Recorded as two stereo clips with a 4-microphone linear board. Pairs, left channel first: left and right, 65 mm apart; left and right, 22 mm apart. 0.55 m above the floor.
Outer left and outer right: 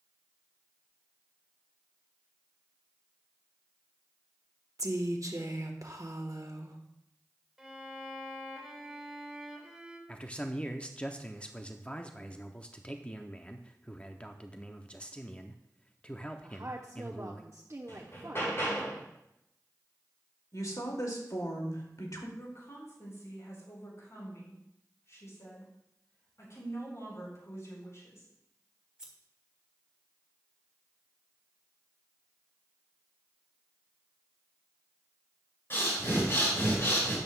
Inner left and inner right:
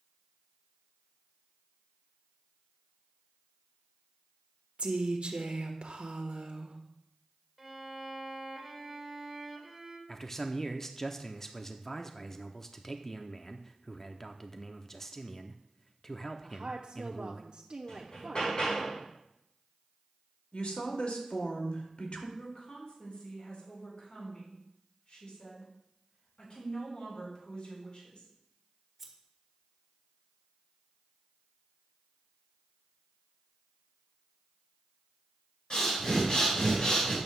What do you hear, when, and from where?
4.8 s a woman speaking: 60° right (ahead or behind), 1.3 m
7.6 s a violin: 5° right (ahead or behind), 1.9 m
10.1 s a man speaking: 20° left (ahead or behind), 0.6 m
16.4 s a woman speaking: 50° right (ahead or behind), 0.9 m
17.9 s hammering: 40° left (ahead or behind), 4 m
20.5 s a woman speaking: 60° left (ahead or behind), 2 m
22.4 s a woman speaking: 50° left (ahead or behind), 4.5 m
29.0 s scissors: 10° right (ahead or behind), 1.8 m
35.7 s breathing: 35° left (ahead or behind), 4.5 m